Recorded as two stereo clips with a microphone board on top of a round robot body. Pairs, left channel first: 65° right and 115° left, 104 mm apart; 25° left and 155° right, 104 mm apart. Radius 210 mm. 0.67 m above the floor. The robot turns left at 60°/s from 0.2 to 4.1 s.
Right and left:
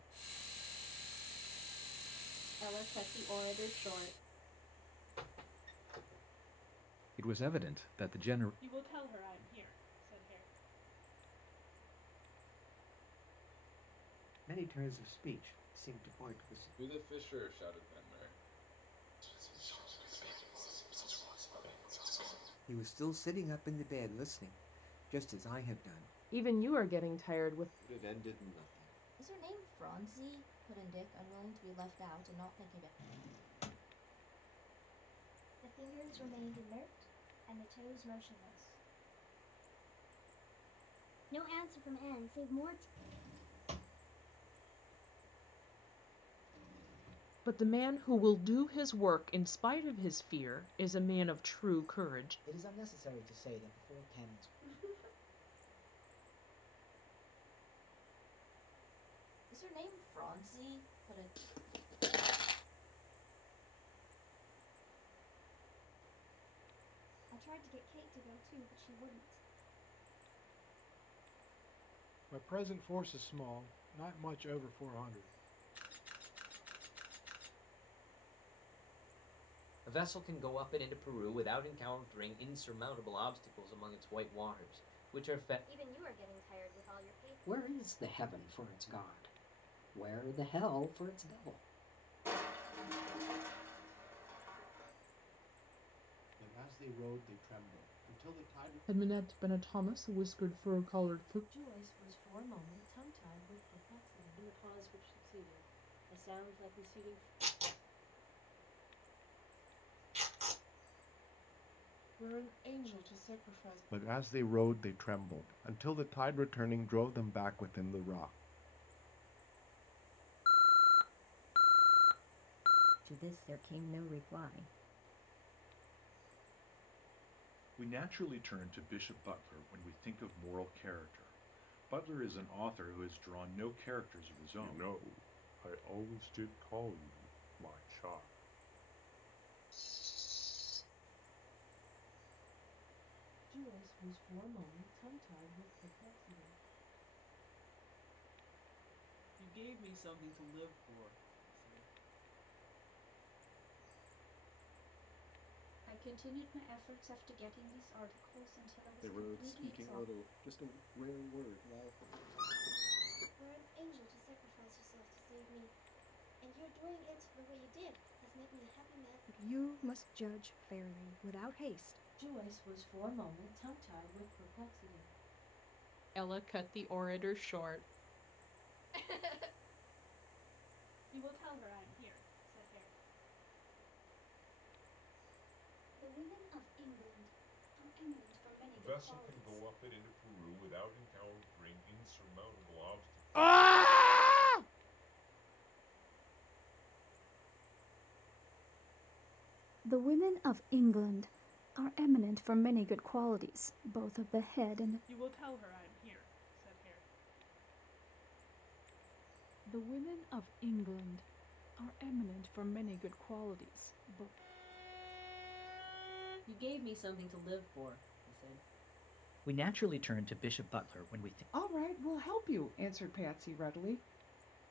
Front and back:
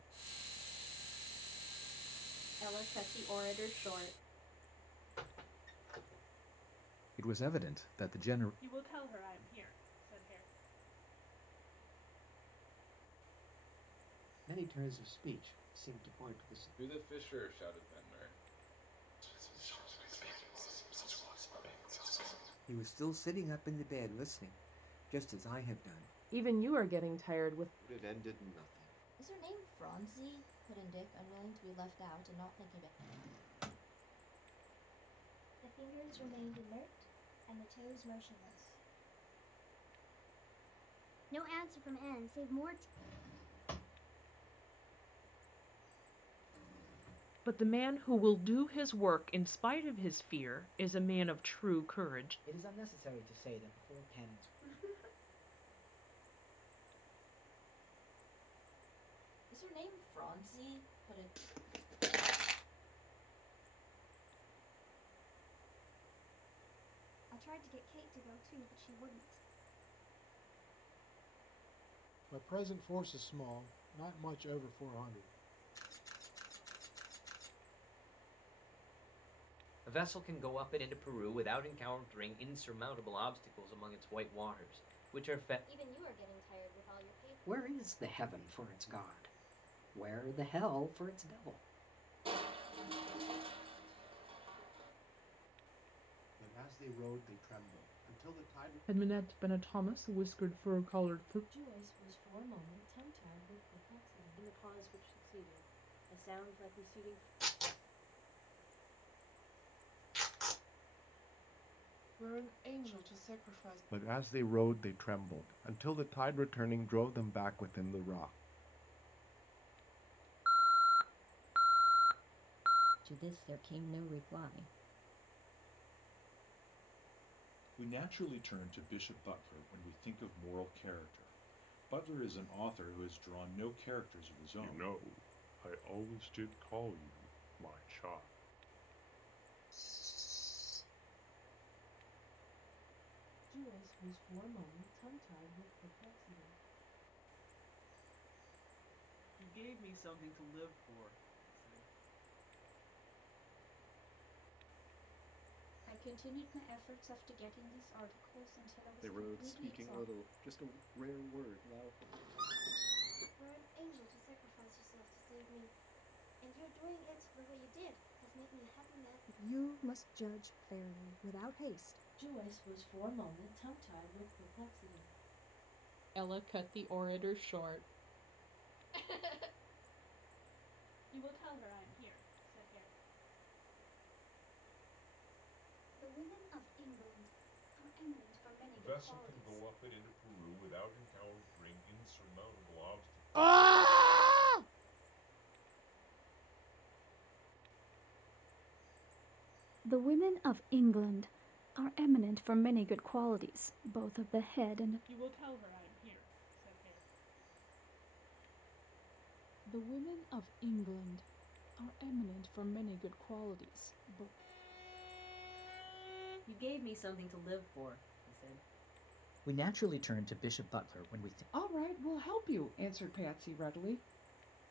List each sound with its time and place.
2.6 s a woman speaking: 165° left, 2.5 m; by 4.2 s 75° left, 2.5 m
5.2 s a squeak: 85° left, 2 m
7.2 s a man speaking: 55° left, 0.6 m
8.6 s a woman speaking: 95° left, 1.5 m
14.5 s a man speaking: 135° right, 1.3 m
16.8 s a man speaking: 95° left, 2 m
19.2 s whispering: 100° left, 1.5 m
22.7 s a man speaking: 25° right, 1.0 m
26.3 s a woman speaking: 115° right, 0.5 m
27.8 s a man speaking: 70° right, 1.2 m
29.2 s a woman speaking: 65° left, 1.4 m
33.0 s a drawer: 75° right, 0.6 m
35.6 s a woman speaking: 40° left, 1.8 m
41.3 s a woman speaking: 70° right, 0.9 m
43.0 s a drawer: 95° left, 0.6 m
47.5 s a woman speaking: 50° right, 0.6 m
52.5 s a man speaking: 45° right, 1.5 m
54.6 s laughter: 95° left, 2.0 m
59.5 s a woman speaking: 55° left, 2.5 m
61.4 s a pop: 80° right, 1.0 m
67.3 s a woman speaking: 105° left, 2 m
72.3 s a man speaking: 5° left, 0.7 m
75.8 s a camera shutter: 45° left, 1.2 m
79.9 s a man speaking: 50° right, 1.4 m
85.7 s a woman speaking: 45° left, 1.7 m
87.5 s a man speaking: 80° right, 1.4 m
92.2 s crushing: straight behind, 1.0 m
96.4 s a man speaking: 80° left, 2 m
98.9 s a woman speaking: 135° left, 0.7 m
101.5 s a woman speaking: 145° right, 1.6 m
104.4 s a woman speaking: 95° left, 1.6 m
107.4 s tearing paper: 110° left, 1.3 m
112.2 s a woman speaking: 70° right, 1.6 m
113.9 s a man speaking: 25° right, 0.7 m
120.5 s an alarm: 75° right, 0.6 m
123.0 s a woman speaking: 175° left, 0.6 m
127.8 s a man speaking: 40° left, 1.0 m
134.6 s a man speaking: 125° left, 1.1 m
139.7 s a rattle: 40° right, 0.7 m
143.5 s a woman speaking: 75° left, 1.8 m
149.4 s a woman speaking: 95° left, 1.6 m
155.9 s a woman speaking: 70° left, 2 m
159.0 s a man speaking: 70° right, 1.0 m
162.0 s a squeak: 120° right, 0.8 m
163.4 s a woman speaking: 95° left, 3 m
169.3 s a woman speaking: 5° left, 0.6 m
172.2 s a woman speaking: 55° left, 2.5 m
176.2 s a woman speaking: 155° right, 0.8 m
178.9 s laughter: 55° left, 2.5 m
181.1 s a woman speaking: 55° left, 2 m
185.9 s a woman speaking: 90° left, 3 m
188.8 s a man speaking: 65° left, 3 m
193.3 s a scream: 140° right, 0.5 m
199.8 s a woman speaking: 150° left, 0.5 m
205.1 s a woman speaking: 150° right, 1.0 m
209.7 s a woman speaking: 5° left, 0.5 m
214.4 s a violin: 50° left, 2.5 m
216.5 s a woman speaking: 90° left, 1.5 m
219.5 s a man speaking: straight ahead, 0.6 m
221.5 s a woman speaking: 15° right, 0.8 m